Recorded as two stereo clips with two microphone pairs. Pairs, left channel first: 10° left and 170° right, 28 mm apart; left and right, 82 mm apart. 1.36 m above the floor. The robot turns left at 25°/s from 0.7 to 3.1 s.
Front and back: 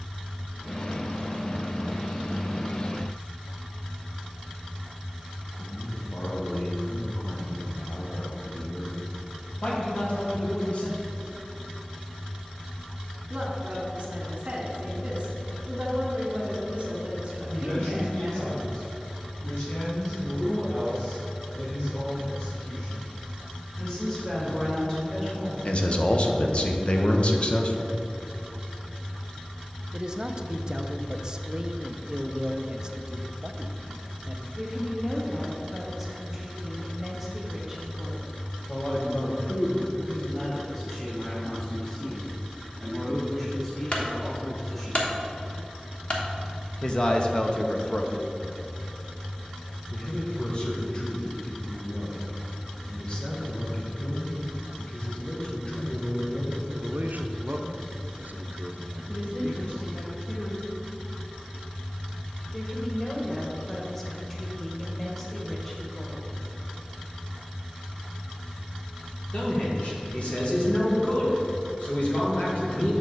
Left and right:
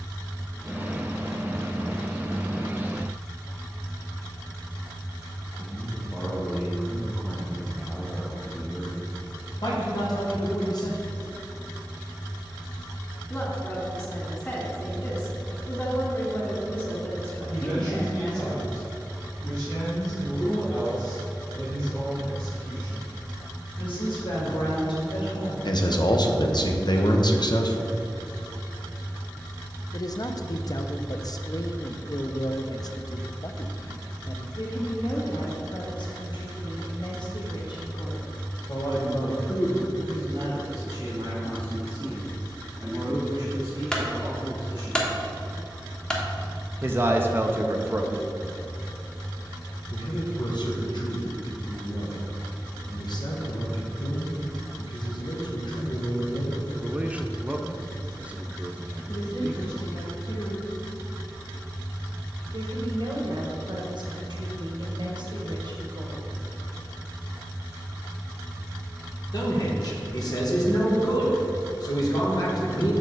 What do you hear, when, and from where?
5.6 s a man speaking: 5° right, 1.1 m
9.6 s a man speaking: 55° left, 1.0 m
13.3 s a woman speaking: 150° left, 1.8 m
17.5 s a man speaking: 10° left, 1.9 m
23.8 s a woman speaking: 85° left, 2.5 m
25.6 s a man speaking: 60° left, 0.8 m
29.9 s a man speaking: 130° left, 0.5 m
34.6 s a woman speaking: 110° left, 1.4 m
38.7 s a man speaking: 50° left, 1.0 m
40.0 s a man speaking: 60° right, 2 m
43.9 s a clunk: 15° left, 1.1 m
46.8 s a man speaking: 40° right, 0.6 m
49.9 s a man speaking: 70° left, 1.3 m
56.7 s a man speaking: 165° right, 0.6 m
59.1 s a woman speaking: 55° left, 1.0 m
62.5 s a woman speaking: 65° right, 1.4 m
69.3 s a man speaking: 50° left, 1.8 m